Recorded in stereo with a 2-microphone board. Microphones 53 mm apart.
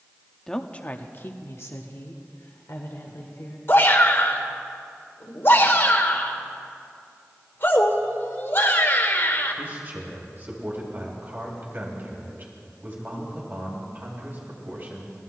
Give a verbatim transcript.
"Don't try to keep me," said he, evidently fearing "Hoo yah! Hoo yah! Hoo wah!" This chair, supported by a carved gun carriage, was modelled upon a ponderous proportion.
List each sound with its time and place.
0.5 s a woman speaking: 10° left (ahead or behind), 0.8 m; by 3.6 s 65° left (ahead or behind), 2.5 m
3.7 s a shout: 50° left (ahead or behind), 1.9 m
9.6 s a man speaking: 40° right (ahead or behind), 4 m